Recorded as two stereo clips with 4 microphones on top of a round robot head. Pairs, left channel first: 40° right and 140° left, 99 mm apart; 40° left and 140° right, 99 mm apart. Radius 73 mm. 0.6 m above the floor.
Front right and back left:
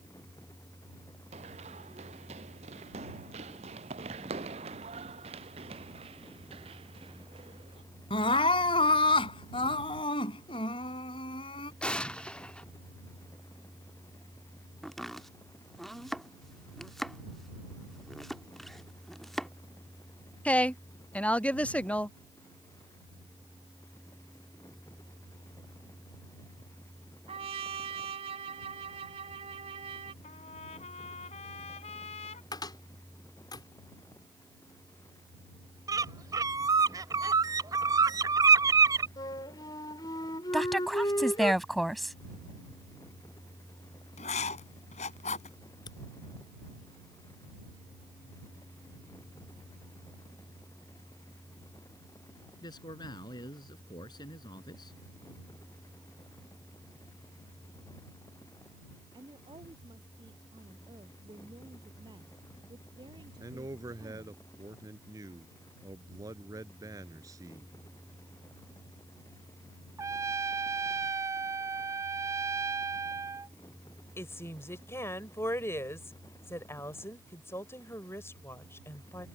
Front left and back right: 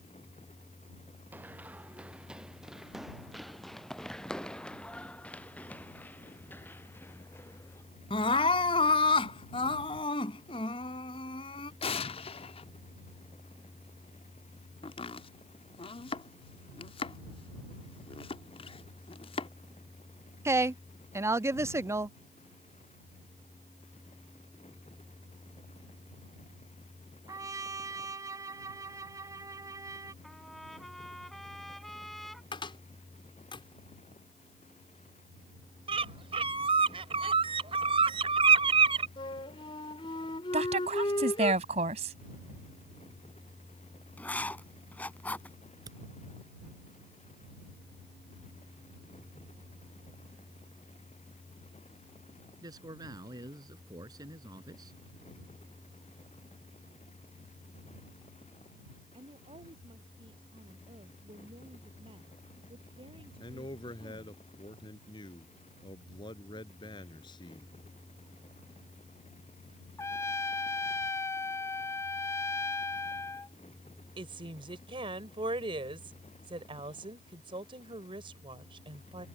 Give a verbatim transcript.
Okay, and I'll give the signal. Doctor Crofts is there, of course. D'Escorval is, of course, in his office. And there always must be on an earth where millions of men, with daring to... And overhead a portent new, a blood-red banner seen. It seems it can, for it is, said Allison, consulting her wristwatch and finding...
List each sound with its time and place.
1.3 s running footsteps: 150° left; by 7.8 s 105° left
8.1 s crying: straight ahead
11.8 s an explosion: 40° left
14.8 s chopping: 45° left
20.4 s a woman speaking: 105° right
27.3 s a trumpet: 165° left
30.2 s a trumpet: 50° right
32.5 s a cupboard door: 5° left
35.9 s a bird: 165° right
39.2 s a flute: 5° left
40.5 s a woman speaking: 130° right
44.2 s writing: 35° right
45.9 s a camera shutter: 85° right
52.6 s a man speaking: 85° right
59.1 s a woman speaking: 175° right
63.4 s a man speaking: 85° left
70.0 s a trumpet: 95° left
74.2 s a woman speaking: 105° right